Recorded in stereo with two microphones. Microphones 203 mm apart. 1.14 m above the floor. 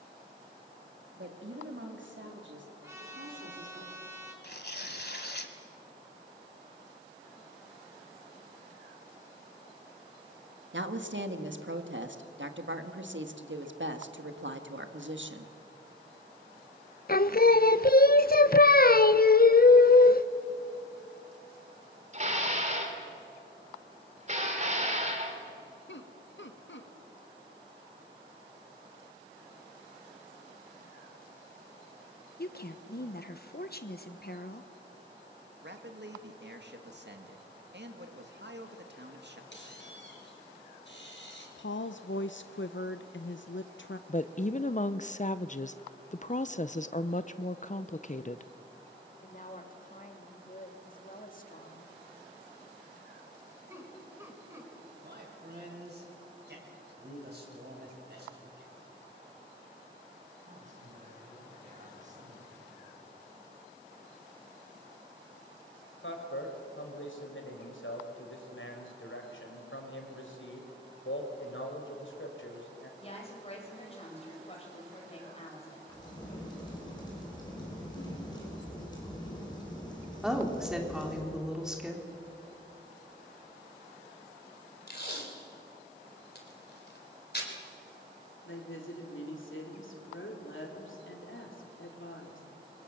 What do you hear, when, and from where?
1.2 s a woman speaking: 75° right (ahead or behind), 2.5 m; by 3.8 s 70° right (ahead or behind), 4 m
2.8 s a trumpet: 15° right (ahead or behind), 4 m
4.4 s tearing paper: 55° left (ahead or behind), 1.9 m
10.7 s a woman speaking: 75° right (ahead or behind), 1.4 m
17.1 s singing: 50° left (ahead or behind), 0.6 m
22.1 s dishes clattering: 35° right (ahead or behind), 3 m
25.9 s laughter: 70° left (ahead or behind), 1.5 m
32.4 s a woman speaking: 55° left (ahead or behind), 1.0 m
35.6 s a man speaking: 60° right (ahead or behind), 2 m
39.5 s a squeak: 65° left (ahead or behind), 5 m
41.6 s a woman speaking: 75° left (ahead or behind), 0.6 m
44.1 s a woman speaking: 40° left (ahead or behind), 0.7 m
49.2 s a woman speaking: 45° left (ahead or behind), 2.5 m
53.7 s laughter: 15° right (ahead or behind), 5 m
55.0 s a man speaking: 60° right (ahead or behind), 8 m
60.4 s a man speaking: 40° right (ahead or behind), 8 m
66.0 s a man speaking: 85° left, 4.5 m
73.0 s a woman speaking: 30° left (ahead or behind), 6 m
75.9 s a crack: 20° left (ahead or behind), 6 m
80.2 s a woman speaking: 5° right (ahead or behind), 3.5 m
84.9 s tape being pulled: 55° left (ahead or behind), 3.5 m
88.5 s a woman speaking: 80° left, 4 m